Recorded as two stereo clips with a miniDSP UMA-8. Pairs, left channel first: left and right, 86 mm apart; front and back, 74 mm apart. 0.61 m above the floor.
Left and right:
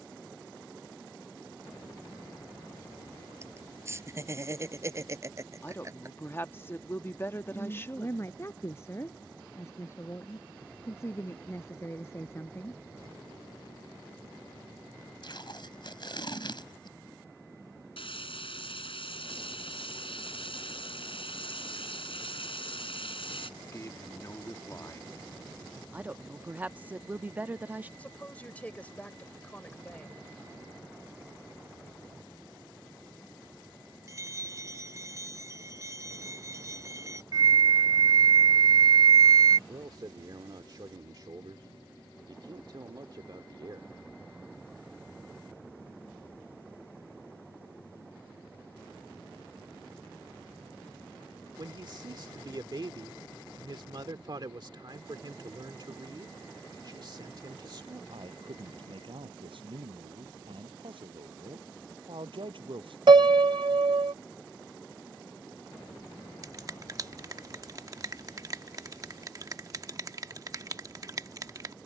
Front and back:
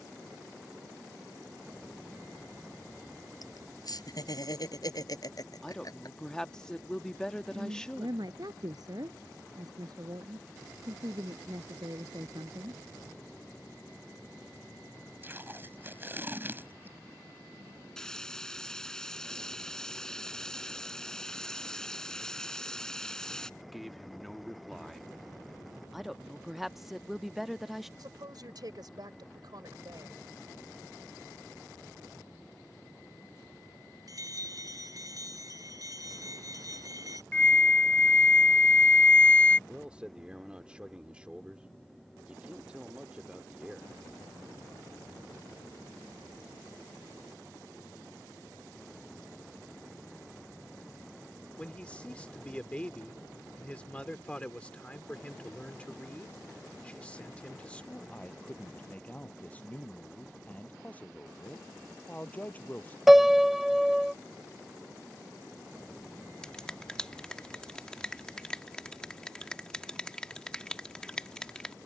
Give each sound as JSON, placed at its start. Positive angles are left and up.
{"t": 3.4, "sound": "laughter", "azimuth_deg": -30}
{"t": 5.6, "sound": "a woman speaking", "azimuth_deg": 70}
{"t": 7.5, "sound": "a woman speaking", "azimuth_deg": 150}
{"t": 15.2, "sound": "tape being pulled", "azimuth_deg": 120}
{"t": 18.0, "sound": "frying", "azimuth_deg": 80}
{"t": 23.6, "sound": "a man speaking", "azimuth_deg": 90}
{"t": 25.9, "sound": "a woman speaking", "azimuth_deg": -100}
{"t": 28.0, "sound": "a woman speaking", "azimuth_deg": 165}
{"t": 34.1, "sound": "a bell", "azimuth_deg": -145}
{"t": 37.3, "sound": "a flute", "azimuth_deg": -70}
{"t": 39.7, "sound": "a man speaking", "azimuth_deg": -110}
{"t": 51.6, "sound": "a man speaking", "azimuth_deg": -70}
{"t": 58.1, "sound": "a man speaking", "azimuth_deg": -70}
{"t": 63.1, "sound": "a piano", "azimuth_deg": -95}
{"t": 66.4, "sound": "a finger snap", "azimuth_deg": -75}